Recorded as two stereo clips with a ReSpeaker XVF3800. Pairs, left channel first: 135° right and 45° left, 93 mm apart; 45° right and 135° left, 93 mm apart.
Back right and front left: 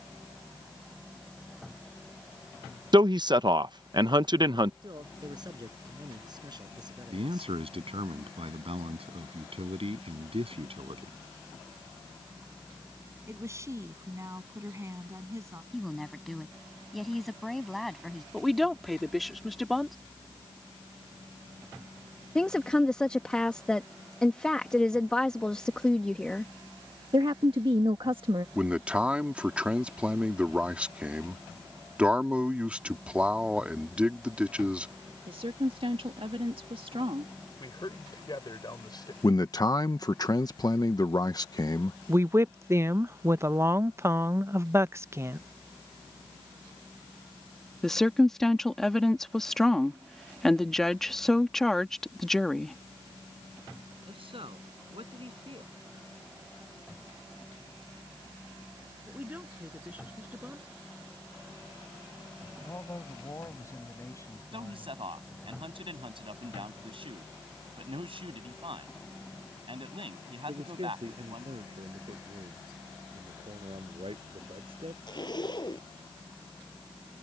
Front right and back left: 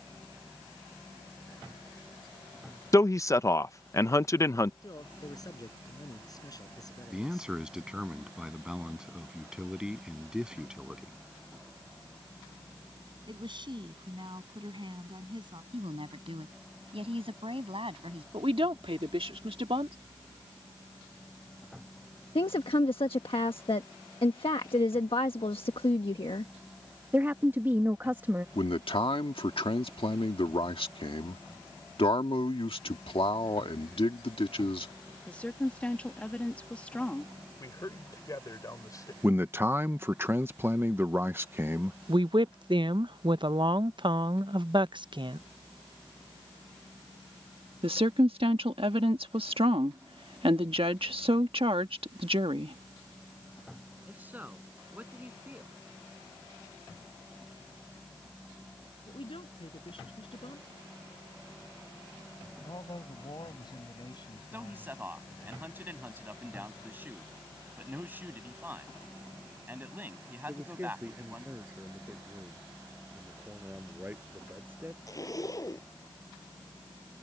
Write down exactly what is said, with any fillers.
So he set off, and hunted and hunted. Still, they were subject to many special disabilities. The answer is determined by the balance of utility and disfutility. It was she who now put her hand on his arm. He will never do it, yet he is a brave lad for his... But we don't pay the bishops, Mister Bond. Things have come to such a pass that, in fact, it is advisable to seclude you here. There happened to be no customer. When the time for transplanting the rice came, Dharmu used to plow and dig the ditches. The circumstantial evidence was strong. We herded together down the stick. When the time for transplanting the rice came, we whipped them with a long thong of buckskin. The circumstantial evidence was strong, and the judge so charged the jury. If so, what did he feel? But we don't pay the bishops, Mister Bond. Although the war was in the nation's So he set off, and hunted and hunted up and down for a shoe, but no shoe did he find. And at length he had to go back with one. In the big room, in the corner on the right to the bedstead.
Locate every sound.
2.9 s a man speaking: 10° left
4.8 s a man speaking: straight ahead
7.1 s a man speaking: 55° left
13.3 s a woman speaking: 105° left
15.7 s a woman speaking: 135° left
18.3 s a woman speaking: 135° left
22.4 s a woman speaking: 55° right
27.1 s a woman speaking: 70° left
28.6 s a man speaking: 35° right
35.3 s a woman speaking: 30° left
37.6 s a man speaking: 95° right
39.2 s a man speaking: 165° right
42.1 s a woman speaking: 105° left
47.8 s a woman speaking: 140° left
54.1 s a man speaking: 65° left
59.1 s a woman speaking: 30° right
62.6 s a man speaking: 80° right
64.5 s a man speaking: 65° left
70.5 s a man speaking: 65° left
75.1 s a zipper: 95° right